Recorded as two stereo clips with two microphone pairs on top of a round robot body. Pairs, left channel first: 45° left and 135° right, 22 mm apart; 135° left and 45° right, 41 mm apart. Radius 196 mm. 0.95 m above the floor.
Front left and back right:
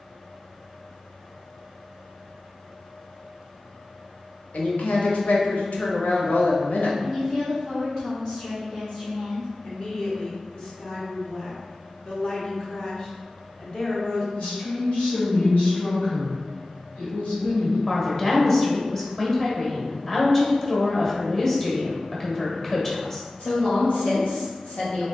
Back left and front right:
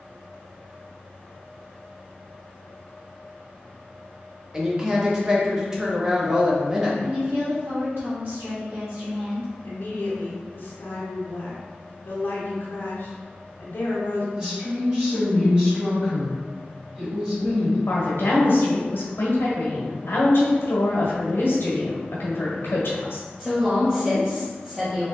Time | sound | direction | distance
4.5 | a woman speaking | 25° left | 1.0 m
7.0 | a woman speaking | 10° right | 1.7 m
9.6 | a woman speaking | 100° left | 1.3 m
14.4 | a woman speaking | 15° left | 1.9 m
17.9 | a woman speaking | 115° left | 1.6 m
23.4 | a woman speaking | 35° left | 1.2 m